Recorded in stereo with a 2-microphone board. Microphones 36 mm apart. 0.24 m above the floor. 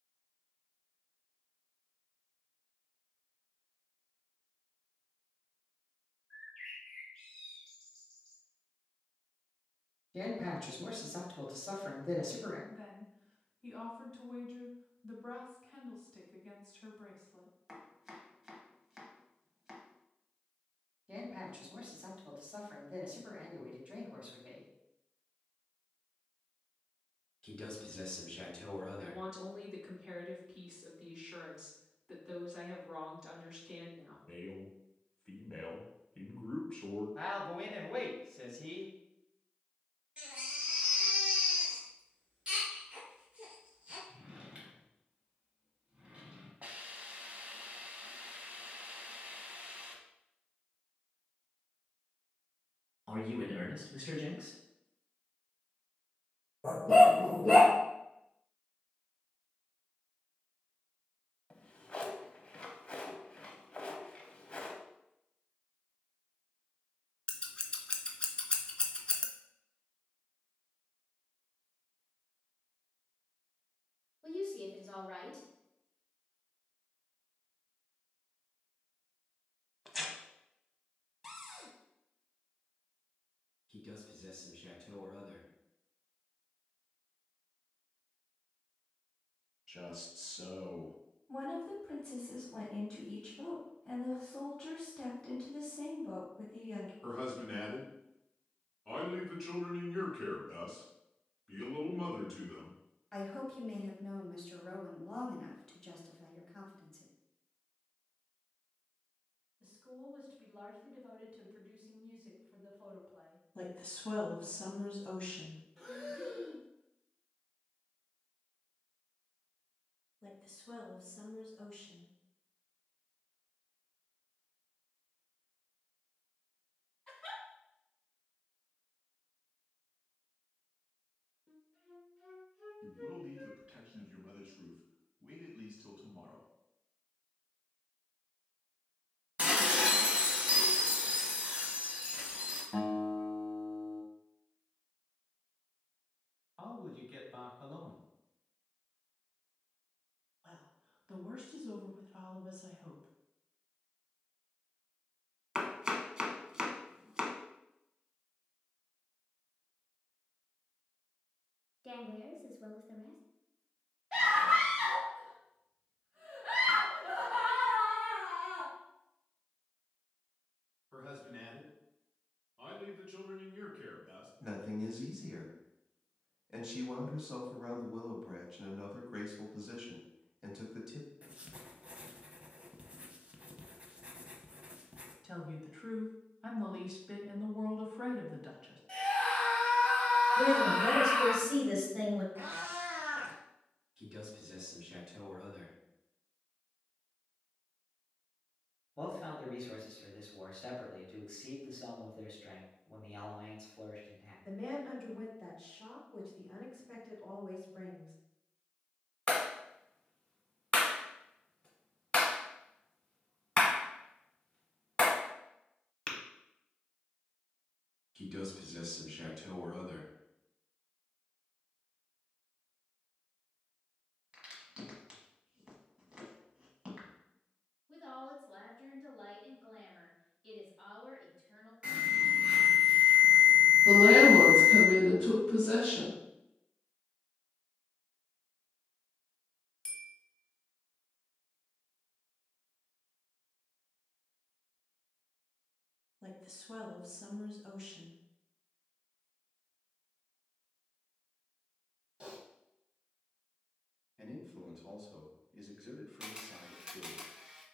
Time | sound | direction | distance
6.3 | a bird | 10° left (ahead or behind) | 2 m
10.1 | a man speaking | 5° left (ahead or behind) | 1.0 m
12.7 | a woman speaking | 10° left (ahead or behind) | 1.5 m
17.7 | chopping | 15° right (ahead or behind) | 0.8 m
21.1 | a man speaking | 30° right (ahead or behind) | 1.5 m
27.4 | a man speaking | 25° left (ahead or behind) | 1.0 m
29.0 | a woman speaking | 15° right (ahead or behind) | 2 m
34.3 | a man speaking | 25° left (ahead or behind) | 1.1 m
37.1 | a man speaking | 5° left (ahead or behind) | 1.0 m
40.2 | a baby crying | 25° right (ahead or behind) | 1.8 m
44.1 | a drawer | 30° right (ahead or behind) | 1.2 m
46.6 | a hiss | 45° right (ahead or behind) | 0.7 m
53.1 | a man speaking | 25° right (ahead or behind) | 2 m
56.6 | a dog barking | 10° left (ahead or behind) | 2 m
61.5 | a drawer | 30° left (ahead or behind) | 0.7 m
67.3 | scissors | 30° left (ahead or behind) | 0.5 m
74.2 | a woman speaking | 20° left (ahead or behind) | 1.4 m
79.8 | tearing paper | centre (ahead or behind) | 0.5 m
81.2 | a cupboard door | 10° right (ahead or behind) | 0.7 m
83.7 | a man speaking | 15° left (ahead or behind) | 2 m
89.7 | a man speaking | centre (ahead or behind) | 1.1 m
91.3 | a woman speaking | 15° left (ahead or behind) | 1.2 m
97.0 | a man speaking | centre (ahead or behind) | 1.9 m
103.1 | a woman speaking | 15° left (ahead or behind) | 1.2 m
109.6 | a woman speaking | 40° right (ahead or behind) | 1.9 m
113.5 | a woman speaking | 40° left (ahead or behind) | 1.2 m
115.8 | breathing | centre (ahead or behind) | 1.2 m
120.2 | a woman speaking | 10° left (ahead or behind) | 2 m
127.1 | a giggle | 20° left (ahead or behind) | 2 m
131.5 | a flute | 5° right (ahead or behind) | 0.8 m
132.8 | a man speaking | 30° right (ahead or behind) | 2 m
139.4 | dishes clattering | 35° right (ahead or behind) | 1.1 m
142.7 | a guitar | 30° left (ahead or behind) | 1.5 m
146.6 | a man speaking | 25° right (ahead or behind) | 1.2 m
150.4 | a woman speaking | 30° right (ahead or behind) | 1.2 m
155.6 | chopping | 20° right (ahead or behind) | 0.6 m
161.8 | a woman speaking | 15° right (ahead or behind) | 1.0 m
164.1 | a scream | 15° right (ahead or behind) | 1.6 m
170.9 | a man speaking | 30° right (ahead or behind) | 1.6 m
174.4 | a man speaking | 15° right (ahead or behind) | 1.0 m
181.2 | writing | 35° right (ahead or behind) | 0.5 m
185.2 | a woman speaking | 15° right (ahead or behind) | 1.0 m
188.9 | a scream | 20° left (ahead or behind) | 1.0 m
190.4 | a woman speaking | 5° right (ahead or behind) | 1.1 m
192.3 | a cat meowing | 85° right | 0.7 m
194.0 | a man speaking | 15° right (ahead or behind) | 1.7 m
199.0 | a man speaking | 20° left (ahead or behind) | 1.0 m
204.4 | a woman speaking | centre (ahead or behind) | 2 m
209.3 | a clap | 25° left (ahead or behind) | 1.3 m
216.1 | tapping | 25° left (ahead or behind) | 0.9 m
218.2 | a man speaking | 5° right (ahead or behind) | 1.4 m
224.3 | a crack | 25° right (ahead or behind) | 1.1 m
227.9 | a woman speaking | 15° right (ahead or behind) | 1.6 m
231.8 | an alarm | 30° right (ahead or behind) | 1.7 m
233.8 | a woman speaking | 5° right (ahead or behind) | 1.7 m
239.8 | a bell | 25° left (ahead or behind) | 0.8 m
246.2 | a woman speaking | 10° right (ahead or behind) | 1.2 m
252.2 | typing on a keyboard | 25° right (ahead or behind) | 0.9 m
254.2 | a man speaking | 5° right (ahead or behind) | 1.1 m
256.2 | a camera shutter | 25° right (ahead or behind) | 0.9 m